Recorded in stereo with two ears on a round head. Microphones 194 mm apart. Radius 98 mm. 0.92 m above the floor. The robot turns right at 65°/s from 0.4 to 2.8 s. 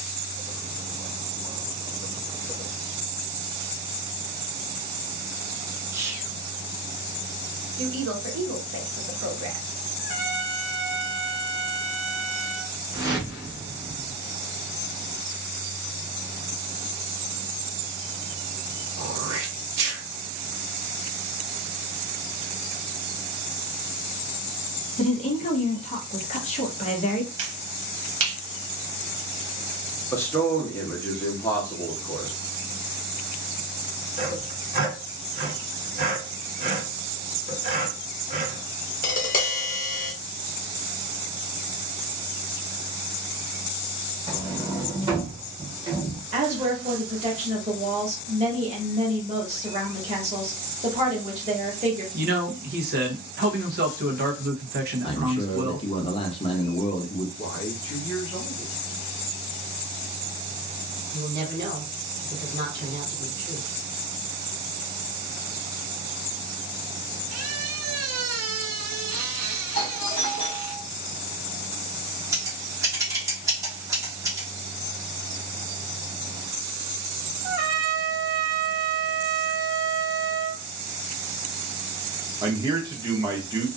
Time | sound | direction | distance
5.9 | whispering | 15° right (ahead or behind) | 0.7 m
7.8 | a woman speaking | 65° right (ahead or behind) | 1.0 m
10.0 | a trumpet | 55° right (ahead or behind) | 1.3 m
12.9 | a whoosh | 20° right (ahead or behind) | 0.9 m
19.0 | throat clearing | 55° right (ahead or behind) | 0.7 m
25.0 | a woman speaking | 30° left (ahead or behind) | 0.6 m
27.4 | a finger snap | 65° right (ahead or behind) | 1.3 m
30.1 | a man speaking | 10° left (ahead or behind) | 1.0 m
34.2 | sawing | 45° right (ahead or behind) | 1.7 m
39.0 | tapping | 40° left (ahead or behind) | 0.8 m
44.3 | a sliding door | 20° right (ahead or behind) | 0.8 m
46.3 | a woman speaking | 30° right (ahead or behind) | 1.2 m
52.1 | a man speaking | 45° right (ahead or behind) | 0.8 m
55.0 | a man speaking | 25° left (ahead or behind) | 0.6 m
57.4 | a man speaking | 50° left (ahead or behind) | 1.0 m
61.1 | a woman speaking | 45° right (ahead or behind) | 1.8 m
67.3 | a squeak | 70° right (ahead or behind) | 0.6 m
69.8 | a doorbell | 25° left (ahead or behind) | 1.1 m
72.3 | scissors | 15° right (ahead or behind) | 0.9 m
77.4 | a trumpet | 40° right (ahead or behind) | 0.8 m
82.4 | a man speaking | 20° right (ahead or behind) | 0.7 m